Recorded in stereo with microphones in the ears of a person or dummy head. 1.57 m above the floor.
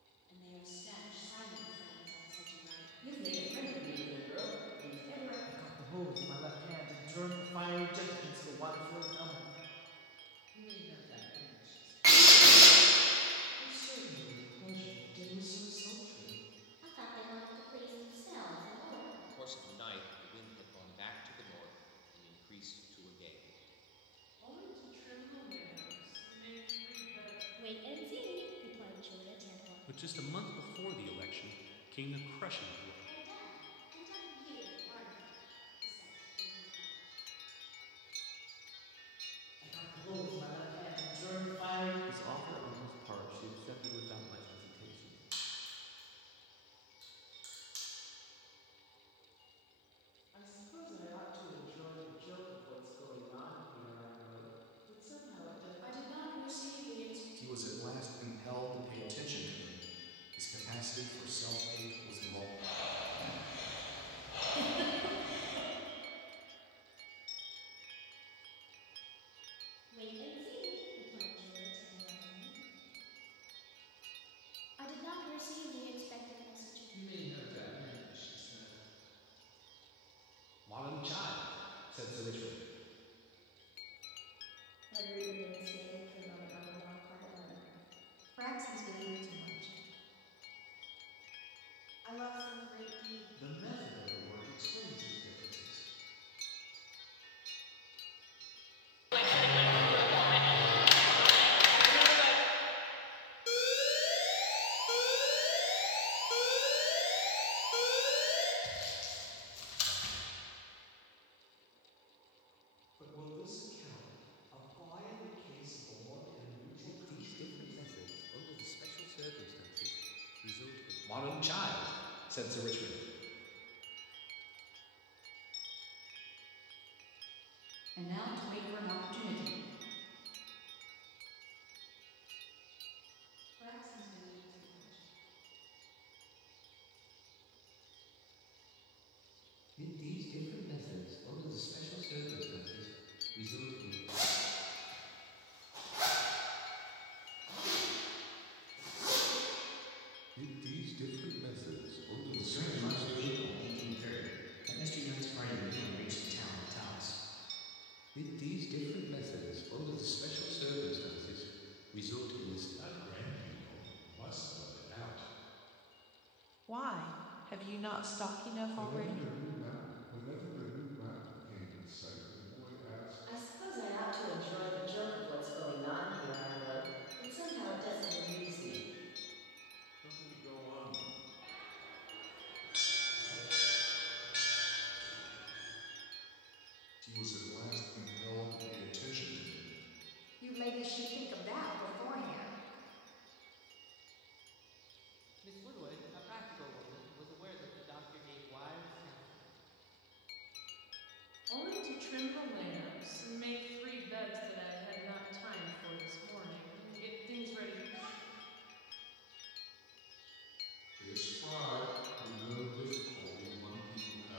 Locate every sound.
0.3 s a woman speaking: 35° left (ahead or behind), 1.9 m
3.0 s a woman speaking: 35° right (ahead or behind), 1.6 m
5.5 s a man speaking: 20° right (ahead or behind), 0.7 m
10.5 s a woman speaking: 85° right, 1.8 m
12.0 s a drill: 20° right (ahead or behind), 1.2 m
13.6 s a woman speaking: 20° left (ahead or behind), 1.2 m
16.8 s a woman speaking: 45° right (ahead or behind), 1.6 m
19.1 s a man speaking: 30° left (ahead or behind), 0.6 m
24.4 s a woman speaking: 50° right (ahead or behind), 2 m
27.6 s a woman speaking: 35° right (ahead or behind), 0.9 m
29.9 s a man speaking: 50° left (ahead or behind), 0.6 m
33.0 s a woman speaking: 80° left, 1.9 m
39.6 s a man speaking: 35° left (ahead or behind), 2 m
42.1 s a man speaking: 45° right (ahead or behind), 0.7 m
45.3 s a crack: 55° right (ahead or behind), 1.6 m
50.3 s a woman speaking: 30° left (ahead or behind), 1.4 m
55.8 s a woman speaking: 50° right (ahead or behind), 1.9 m
57.4 s a man speaking: 70° right (ahead or behind), 1.1 m
62.5 s breathing: 85° left, 1.8 m
64.5 s a giggle: 35° right (ahead or behind), 0.9 m
69.9 s a woman speaking: 45° right (ahead or behind), 1.1 m
74.8 s a woman speaking: 10° left (ahead or behind), 1.1 m
76.9 s a woman speaking: 60° left (ahead or behind), 2.0 m
80.7 s a man speaking: 5° right (ahead or behind), 0.9 m
84.9 s a woman speaking: 30° left (ahead or behind), 1.7 m
88.4 s a woman speaking: 75° right (ahead or behind), 1.3 m
92.0 s a woman speaking: 60° left (ahead or behind), 1.8 m
93.4 s a man speaking: 85° left, 0.9 m
99.1 s a clap: 55° left (ahead or behind), 0.6 m
103.5 s an alarm: 30° left (ahead or behind), 0.7 m
108.6 s sawing: 80° left, 1.3 m
113.0 s a man speaking: 10° left (ahead or behind), 1.7 m
116.8 s a man speaking: 60° left (ahead or behind), 0.6 m
121.0 s a man speaking: 15° left (ahead or behind), 0.8 m
128.0 s a woman speaking: 45° right (ahead or behind), 1.1 m
133.6 s a woman speaking: 80° right, 2.5 m
139.8 s a man speaking: 50° left (ahead or behind), 1.7 m
144.1 s a zipper: 15° right (ahead or behind), 1.1 m
150.4 s a man speaking: 60° right (ahead or behind), 1.0 m
152.3 s a man speaking: 65° left (ahead or behind), 1.3 m
158.2 s a man speaking: 70° left (ahead or behind), 1.0 m
162.8 s a man speaking: 5° left (ahead or behind), 1.7 m
166.7 s a woman speaking: 5° left (ahead or behind), 0.6 m
168.8 s a man speaking: 50° left (ahead or behind), 1.6 m
170.1 s a man speaking: 55° right (ahead or behind), 1.1 m
173.3 s a woman speaking: 55° right (ahead or behind), 2.5 m
180.0 s a man speaking: 65° left (ahead or behind), 1.1 m
181.4 s a bell: 5° right (ahead or behind), 1.0 m
187.0 s a man speaking: 70° left (ahead or behind), 1.3 m
190.4 s a woman speaking: 65° left (ahead or behind), 0.8 m
195.4 s a man speaking: 5° right (ahead or behind), 0.9 m
201.5 s a woman speaking: 85° right, 1.0 m
207.9 s a child speaking: 15° right (ahead or behind), 0.9 m
211.0 s a man speaking: 75° left (ahead or behind), 1.8 m